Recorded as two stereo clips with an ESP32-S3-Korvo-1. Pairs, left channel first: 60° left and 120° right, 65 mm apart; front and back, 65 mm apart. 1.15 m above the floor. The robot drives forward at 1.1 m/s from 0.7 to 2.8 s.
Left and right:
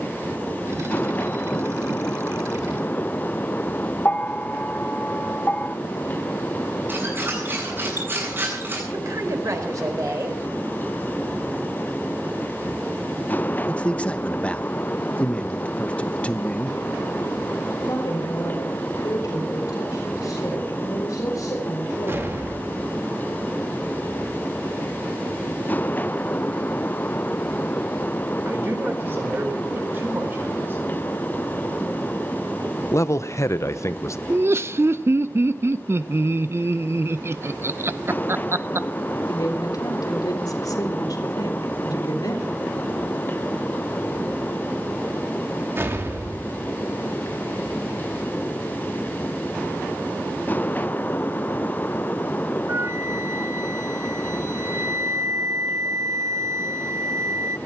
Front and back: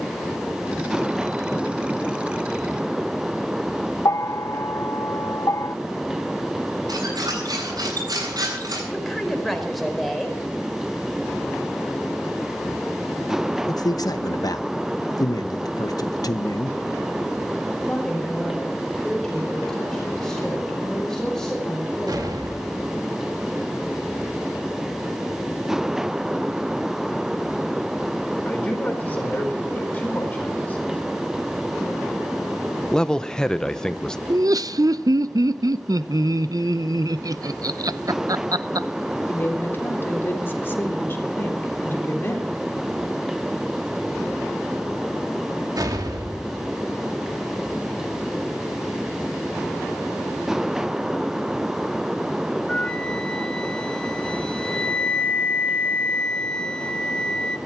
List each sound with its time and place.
4.0 s a bell: straight ahead, 0.6 m
6.9 s a squeak: 175° right, 8.5 m
8.9 s a woman speaking: 90° right, 4 m
13.7 s a man speaking: 10° right, 0.9 m
17.9 s a woman speaking: 80° left, 4 m
22.1 s an explosion: 175° right, 1.6 m
28.4 s a man speaking: 65° right, 4.5 m
32.9 s a man speaking: 75° left, 0.8 m
34.3 s laughter: 170° right, 0.7 m
39.2 s a woman speaking: 55° left, 3.5 m
45.8 s an explosion: 170° right, 2.5 m
52.7 s a flute: 80° right, 1.1 m